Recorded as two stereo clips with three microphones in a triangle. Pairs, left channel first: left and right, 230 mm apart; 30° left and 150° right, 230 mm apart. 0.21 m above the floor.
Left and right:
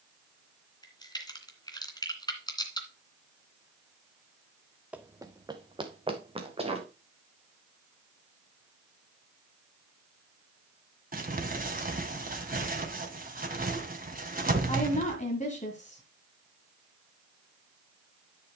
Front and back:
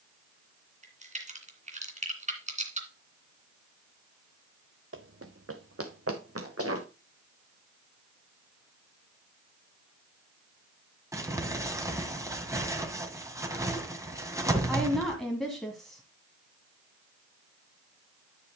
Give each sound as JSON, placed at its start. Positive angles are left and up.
{"t": 0.8, "sound": "a crack", "azimuth_deg": 160, "distance_m": 2.5}
{"t": 4.9, "sound": "running footsteps", "azimuth_deg": -175, "distance_m": 0.9}
{"t": 11.1, "sound": "crumpling", "azimuth_deg": -80, "distance_m": 1.8}
{"t": 14.7, "sound": "a woman speaking", "azimuth_deg": 115, "distance_m": 1.8}